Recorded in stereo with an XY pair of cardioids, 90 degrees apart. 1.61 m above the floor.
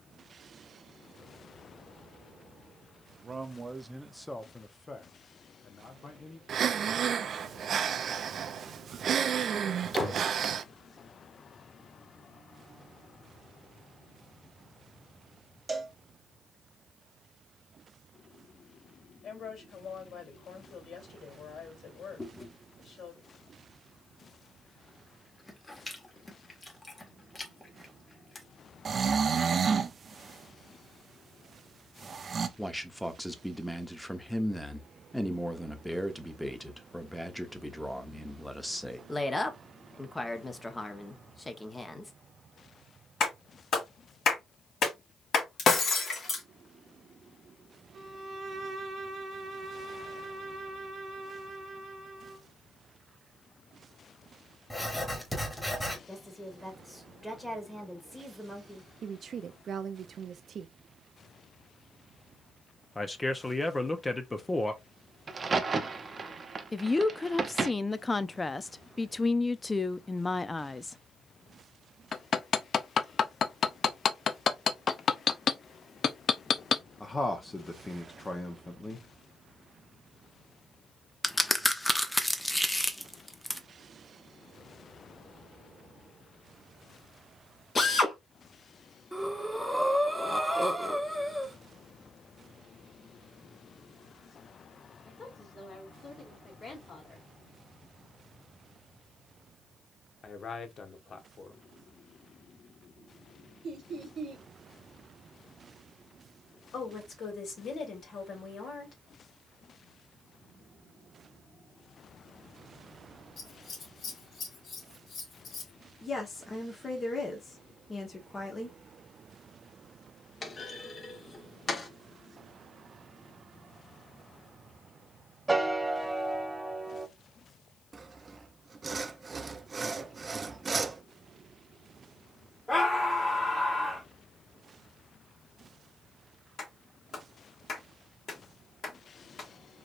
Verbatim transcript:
Rum was in itself an effect, and not by any... Ambrosia came along by the cornfield yesterday where I was at work. She'll Why should foxes be demanded from him, then, any more than a bear to be baited or a badger to be drawn in, let us say? Laid up? Inquired Mister Harmon, shaking hands. Just as he was about to stretch out his hand and seize the monkey, he retreated, growling between his teeth. I scarcely ever looked at it before. If you could have seen the contrast between you two in my eyes. Aha, said the phoenix triumphantly. I arrived on the platform. Oh, let's go this minute and tell them we aren't. Yes, I am afraid there is, he answered quietly.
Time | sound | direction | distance
3.2 | a man speaking | 35° right | 0.8 m
6.5 | breathing | 65° right | 0.5 m
9.9 | a door slam | 30° left | 3 m
15.7 | a cowbell | 25° right | 1.0 m
19.2 | a woman speaking | 60° left | 3 m
22.2 | chewing | 25° left | 1.7 m
28.9 | snoring | 50° right | 0.6 m
32.6 | a man speaking | straight ahead | 1.0 m
39.1 | a woman speaking | 20° left | 1.1 m
43.2 | a clap | 70° left | 3 m
45.6 | breaking glass | 60° left | 2.5 m
47.9 | a violin | 50° right | 1.0 m
54.7 | writing | 10° left | 2 m
56.1 | a woman speaking | 10° left | 2.0 m
59.0 | a woman speaking | 60° right | 0.5 m
63.0 | a man speaking | 20° left | 0.8 m
65.3 | a crack | 40° right | 0.9 m
66.7 | a woman speaking | 20° left | 0.5 m
72.1 | hammering | 55° left | 0.6 m
77.0 | a man speaking | 25° left | 1.0 m
81.2 | a crack | 5° left | 0.9 m
87.8 | a drill | 45° left | 2.5 m
89.1 | breathing | straight ahead | 1.3 m
95.0 | a woman speaking | 45° left | 2.5 m
100.2 | a man speaking | 50° left | 1.2 m
103.6 | laughter | 60° right | 1.3 m
106.7 | a woman speaking | 60° left | 3 m
113.4 | scissors | 60° left | 2 m
116.0 | a woman speaking | 35° left | 1.4 m
120.4 | a clunk | 40° left | 1.7 m
125.5 | a piano | 15° right | 0.7 m
127.9 | sawing | 35° right | 0.5 m
132.7 | a scream | 20° left | 2.0 m
136.6 | a clap | 55° left | 3 m